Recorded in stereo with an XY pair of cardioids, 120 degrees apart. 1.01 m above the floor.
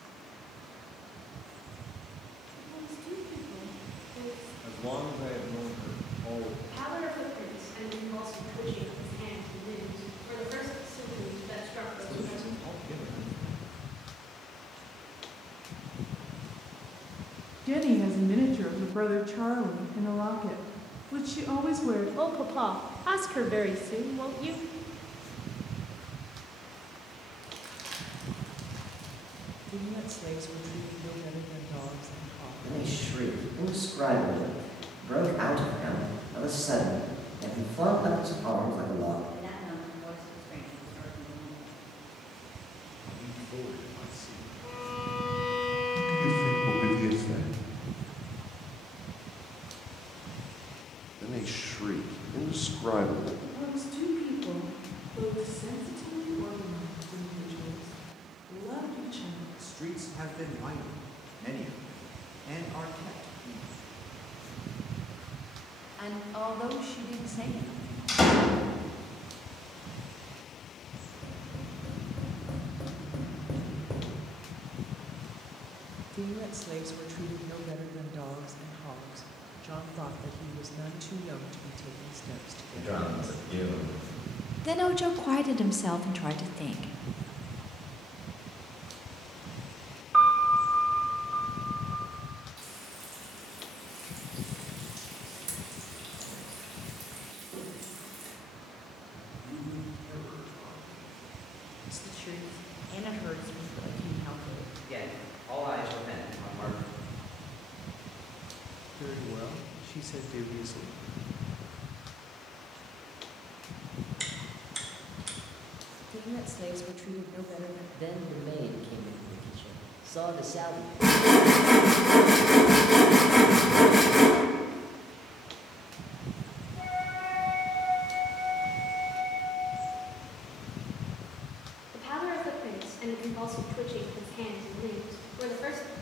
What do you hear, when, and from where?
2.6 s a woman speaking: 50° right, 0.8 m
4.6 s a man speaking: 10° left, 0.6 m
6.6 s a woman speaking: 50° right, 2.5 m
12.0 s a man speaking: 35° right, 1.1 m
17.7 s a woman speaking: straight ahead, 0.5 m
22.2 s a woman speaking: 15° right, 0.6 m
27.4 s crumpling: 55° right, 0.9 m
29.7 s a woman speaking: 50° right, 0.8 m
32.6 s a man speaking: 45° right, 1.6 m
39.3 s a woman speaking: 15° right, 1.6 m
43.1 s a man speaking: 40° left, 0.8 m
44.6 s a violin: 30° left, 0.9 m
46.0 s a man speaking: 30° left, 1.0 m
51.2 s a man speaking: 20° left, 0.7 m
53.4 s a woman speaking: 5° left, 1.4 m
59.5 s a man speaking: 20° right, 0.9 m
66.0 s a woman speaking: 15° left, 0.8 m
68.1 s a door slam: 15° left, 1.3 m
70.9 s tapping: 5° right, 1.7 m
76.1 s a woman speaking: 30° right, 0.6 m
82.8 s a man speaking: 5° left, 1.3 m
84.6 s a woman speaking: 15° left, 0.5 m
90.1 s a piano: 30° right, 1.2 m
92.6 s frying: 65° right, 1.4 m
99.1 s a man speaking: 15° right, 2 m
101.9 s a woman speaking: 50° left, 0.8 m
104.8 s a man speaking: 15° left, 1.2 m
109.0 s a man speaking: 55° left, 0.5 m
114.2 s chewing: 20° right, 1.1 m
116.1 s a woman speaking: 10° left, 0.7 m
117.9 s a man speaking: 65° right, 0.7 m
121.0 s sawing: straight ahead, 0.7 m
126.8 s a flute: 45° right, 2 m
131.9 s a woman speaking: 55° left, 0.7 m